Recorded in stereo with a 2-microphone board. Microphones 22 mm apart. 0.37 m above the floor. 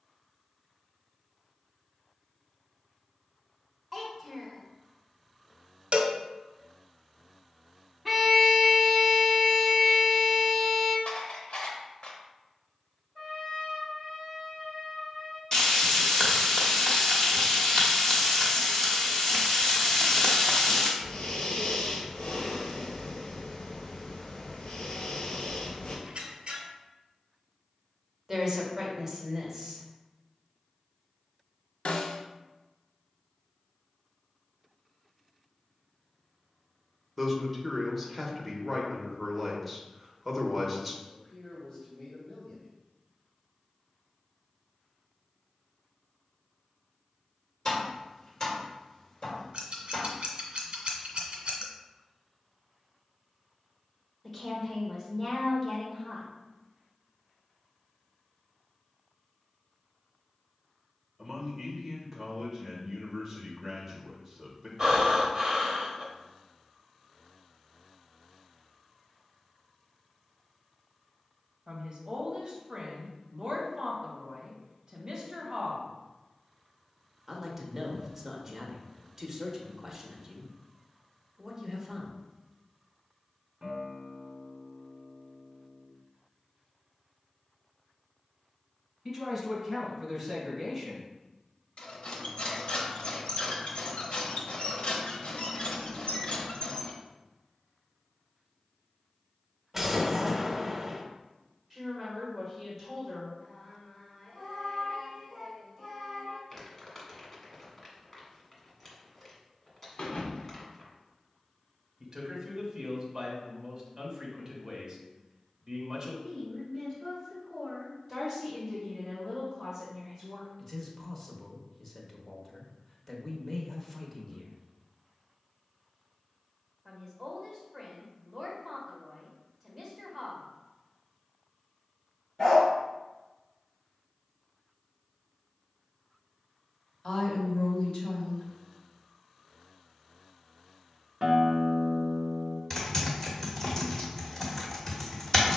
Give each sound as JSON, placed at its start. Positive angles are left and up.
{"t": 3.9, "sound": "a child speaking", "side_deg": 5, "distance_m": 0.9}
{"t": 5.9, "sound": "a cowbell", "side_deg": -75, "distance_m": 0.7}
{"t": 8.1, "sound": "a violin", "side_deg": 0, "distance_m": 0.8}
{"t": 11.1, "sound": "dishes clattering", "side_deg": 50, "distance_m": 0.7}
{"t": 13.2, "sound": "a trumpet", "side_deg": 10, "distance_m": 1.5}
{"t": 15.5, "sound": "frying", "side_deg": 25, "distance_m": 1.1}
{"t": 21.0, "sound": "breathing", "side_deg": 55, "distance_m": 1.3}
{"t": 26.1, "sound": "a squeak", "side_deg": -60, "distance_m": 0.8}
{"t": 28.3, "sound": "a woman speaking", "side_deg": -25, "distance_m": 1.1}
{"t": 31.9, "sound": "a snare drum", "side_deg": 70, "distance_m": 0.8}
{"t": 37.2, "sound": "a man speaking", "side_deg": -5, "distance_m": 0.8}
{"t": 41.0, "sound": "a man speaking", "side_deg": 35, "distance_m": 1.8}
{"t": 47.6, "sound": "tapping", "side_deg": 35, "distance_m": 1.4}
{"t": 49.5, "sound": "scissors", "side_deg": -55, "distance_m": 1.1}
{"t": 54.2, "sound": "a woman speaking", "side_deg": 0, "distance_m": 1.2}
{"t": 61.2, "sound": "a man speaking", "side_deg": -15, "distance_m": 1.1}
{"t": 64.8, "sound": "breathing", "side_deg": -30, "distance_m": 1.0}
{"t": 71.7, "sound": "a woman speaking", "side_deg": -30, "distance_m": 1.0}
{"t": 77.3, "sound": "a man speaking", "side_deg": -25, "distance_m": 0.8}
{"t": 83.6, "sound": "a guitar", "side_deg": -30, "distance_m": 1.3}
{"t": 89.0, "sound": "a man speaking", "side_deg": -5, "distance_m": 2.0}
{"t": 91.8, "sound": "cutlery clinking", "side_deg": 55, "distance_m": 0.7}
{"t": 99.7, "sound": "an explosion", "side_deg": -20, "distance_m": 0.7}
{"t": 101.7, "sound": "a woman speaking", "side_deg": 0, "distance_m": 1.1}
{"t": 103.4, "sound": "singing", "side_deg": 15, "distance_m": 1.8}
{"t": 106.5, "sound": "crumpling", "side_deg": 15, "distance_m": 1.4}
{"t": 110.0, "sound": "a thud", "side_deg": 55, "distance_m": 1.1}
{"t": 112.0, "sound": "a man speaking", "side_deg": -35, "distance_m": 1.1}
{"t": 116.2, "sound": "a woman speaking", "side_deg": 0, "distance_m": 1.9}
{"t": 118.1, "sound": "a woman speaking", "side_deg": 0, "distance_m": 1.4}
{"t": 120.6, "sound": "a man speaking", "side_deg": 10, "distance_m": 0.8}
{"t": 126.8, "sound": "a woman speaking", "side_deg": 0, "distance_m": 1.5}
{"t": 132.4, "sound": "a dog barking", "side_deg": 25, "distance_m": 2.0}
{"t": 137.0, "sound": "a woman speaking", "side_deg": 40, "distance_m": 1.5}
{"t": 141.2, "sound": "a guitar", "side_deg": -25, "distance_m": 0.7}
{"t": 142.7, "sound": "typing on a keyboard", "side_deg": 20, "distance_m": 1.3}